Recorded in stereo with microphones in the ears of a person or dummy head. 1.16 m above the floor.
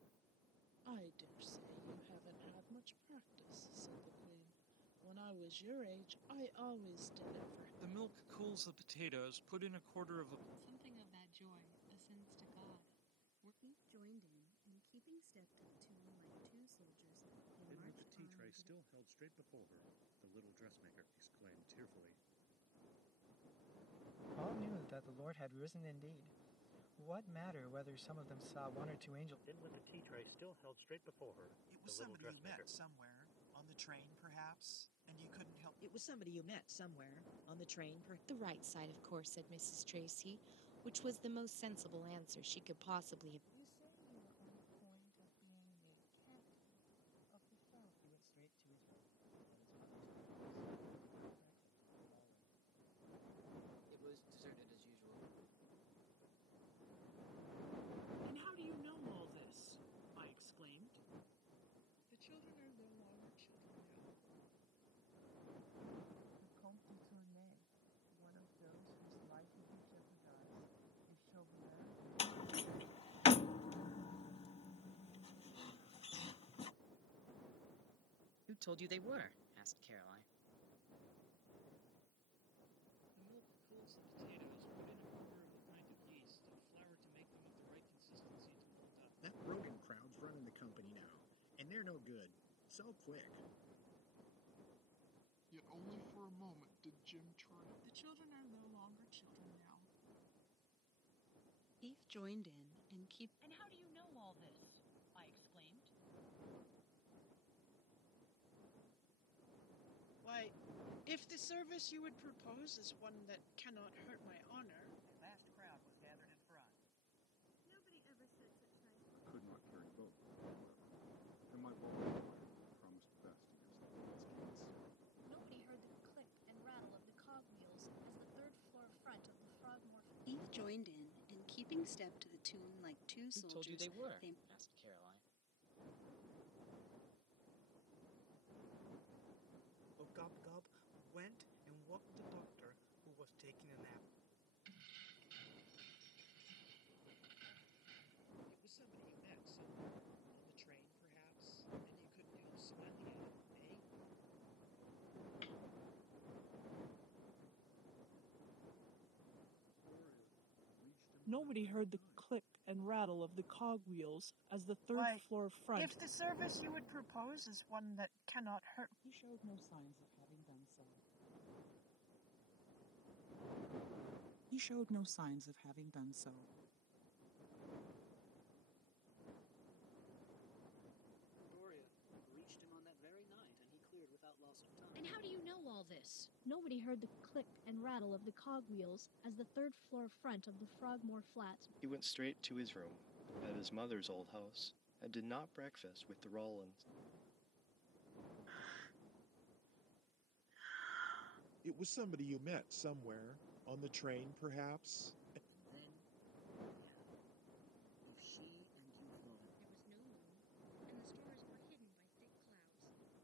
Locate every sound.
0.8 s a woman speaking: 40° right (ahead or behind)
7.8 s a man speaking: 80° right
10.6 s a woman speaking: 40° right (ahead or behind)
13.6 s a woman speaking: 45° right (ahead or behind)
17.7 s a man speaking: 65° right (ahead or behind)
24.4 s a man speaking: centre (ahead or behind)
29.5 s a man speaking: 10° left (ahead or behind)
31.7 s a man speaking: 90° right
35.8 s a man speaking: 45° left (ahead or behind)
38.3 s a woman speaking: 25° right (ahead or behind)
43.5 s a woman speaking: 20° left (ahead or behind)
48.0 s a man speaking: 50° left (ahead or behind)
53.9 s a man speaking: 65° right (ahead or behind)
58.2 s a woman speaking: 25° right (ahead or behind)
62.1 s a woman speaking: 45° left (ahead or behind)
66.4 s a woman speaking: 65° right (ahead or behind)
72.2 s a door slam: 30° left (ahead or behind)
78.5 s a man speaking: 55° right (ahead or behind)
83.2 s a man speaking: 80° right
89.2 s a man speaking: 35° left (ahead or behind)
95.5 s a woman speaking: 5° right (ahead or behind)
97.8 s a woman speaking: 70° right (ahead or behind)
101.8 s a woman speaking: centre (ahead or behind)
103.4 s a woman speaking: 10° left (ahead or behind)
110.2 s a woman speaking: 50° left (ahead or behind)
115.0 s a man speaking: 10° right (ahead or behind)
117.7 s a woman speaking: 15° left (ahead or behind)
119.1 s a man speaking: 80° left
125.3 s a woman speaking: 85° right
130.3 s a woman speaking: 55° left (ahead or behind)
133.3 s a man speaking: 20° right (ahead or behind)
140.0 s a man speaking: 60° right (ahead or behind)
144.7 s keys jangling: 75° right (ahead or behind)
148.5 s a man speaking: 55° left (ahead or behind)
155.4 s a cupboard door: 35° left (ahead or behind)
159.8 s a man speaking: 80° left
161.3 s a woman speaking: 30° right (ahead or behind)
164.9 s a woman speaking: 15° right (ahead or behind)
169.0 s a woman speaking: 35° left (ahead or behind)
174.5 s a woman speaking: 60° right (ahead or behind)
181.5 s a man speaking: 45° left (ahead or behind)
184.9 s a woman speaking: 45° left (ahead or behind)
186.4 s a woman speaking: 70° left (ahead or behind)
191.8 s a man speaking: centre (ahead or behind)
198.5 s breathing: 55° right (ahead or behind)
201.6 s a man speaking: 30° right (ahead or behind)
205.5 s a man speaking: 15° right (ahead or behind)
209.6 s a woman speaking: 50° right (ahead or behind)